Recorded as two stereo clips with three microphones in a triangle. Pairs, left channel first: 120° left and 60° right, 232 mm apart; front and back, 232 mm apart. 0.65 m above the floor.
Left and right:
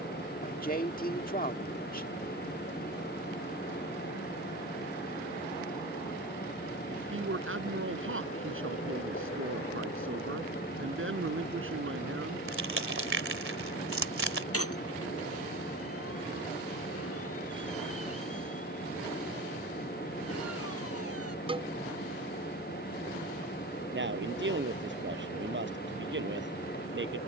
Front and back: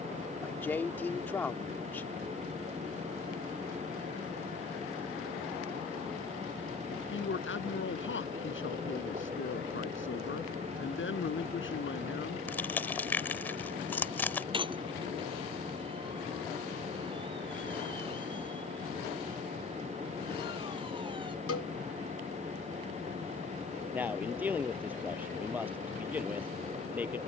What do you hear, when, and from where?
0.4 s a man speaking: 80° left
6.9 s a man speaking: 35° right
12.5 s crushing: 80° right
14.5 s a squeak: 110° left
21.5 s a cowbell: 5° left
23.9 s a man speaking: 95° right